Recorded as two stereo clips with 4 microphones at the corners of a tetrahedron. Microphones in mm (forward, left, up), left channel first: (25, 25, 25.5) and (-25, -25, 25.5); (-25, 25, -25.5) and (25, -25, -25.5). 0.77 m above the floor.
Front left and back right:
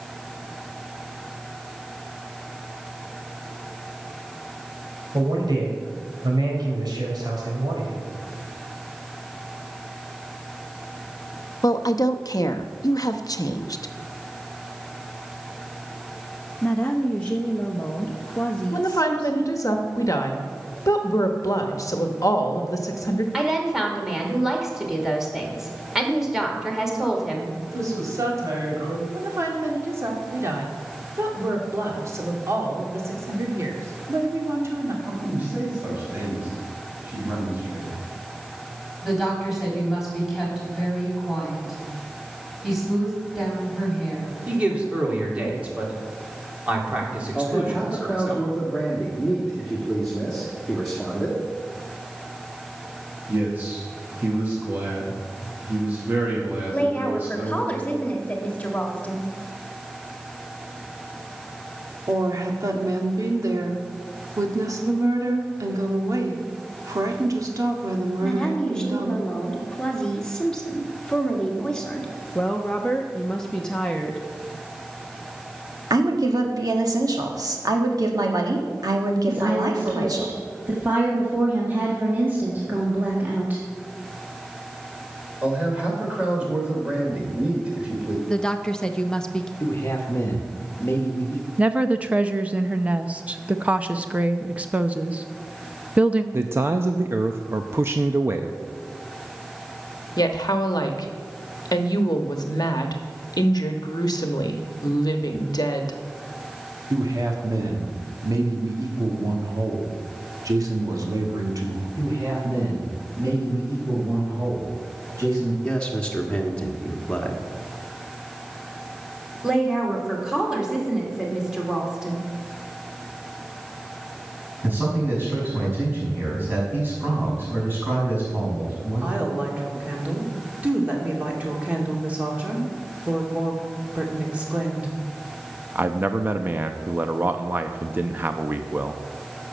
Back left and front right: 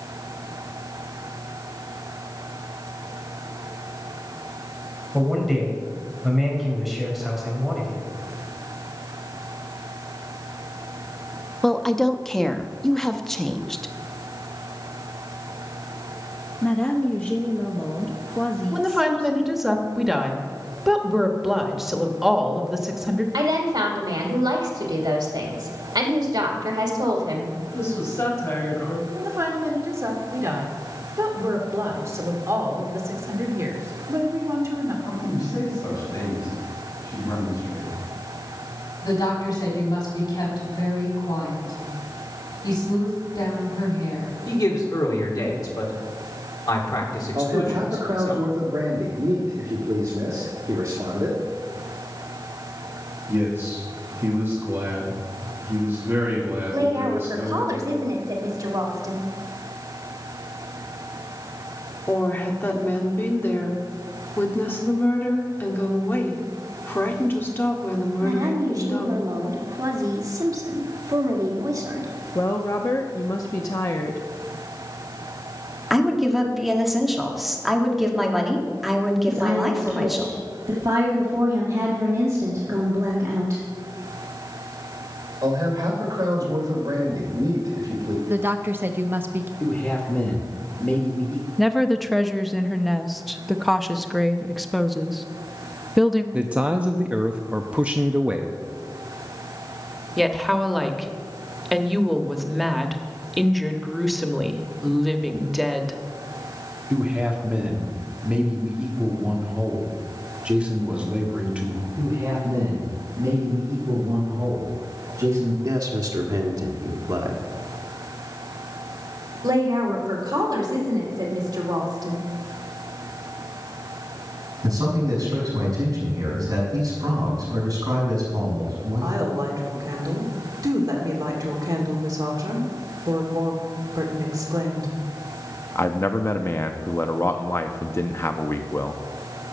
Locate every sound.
5.1 s a man speaking: 135° right, 3.5 m
11.6 s a woman speaking: 50° left, 0.7 m
16.6 s a woman speaking: 95° left, 0.9 m
18.7 s a woman speaking: 40° left, 1.1 m
23.3 s a woman speaking: 50° right, 2 m
27.7 s a woman speaking: 175° right, 3.5 m
29.1 s a woman speaking: 90° right, 2 m
35.0 s a man speaking: 160° left, 5.5 m
39.0 s a woman speaking: 140° left, 4.5 m
44.5 s a man speaking: 155° left, 2.5 m
47.4 s a man speaking: 40° right, 1.9 m
53.3 s a man speaking: 80° right, 1.5 m
56.7 s a woman speaking: 20° right, 1.8 m
62.1 s a woman speaking: 165° right, 1.6 m
68.2 s a woman speaking: 35° right, 1.8 m
72.3 s a woman speaking: 125° left, 0.7 m
75.9 s a woman speaking: 135° right, 1.6 m
79.3 s a woman speaking: 75° right, 1.6 m
85.4 s a man speaking: 60° right, 3 m
88.3 s a woman speaking: 25° right, 0.8 m
89.6 s a man speaking: 80° left, 1.3 m
91.6 s a woman speaking: 130° right, 0.6 m
96.3 s a man speaking: 105° right, 0.5 m
100.2 s a woman speaking: 45° left, 1.0 m
106.9 s a man speaking: 115° right, 1.9 m
112.0 s a man speaking: 90° right, 5.5 m
115.6 s a man speaking: 25° right, 1.6 m
119.4 s a woman speaking: 55° right, 2.5 m
124.6 s a man speaking: 70° right, 5.5 m
129.0 s a woman speaking: 65° right, 2.5 m
135.8 s a man speaking: 175° left, 0.6 m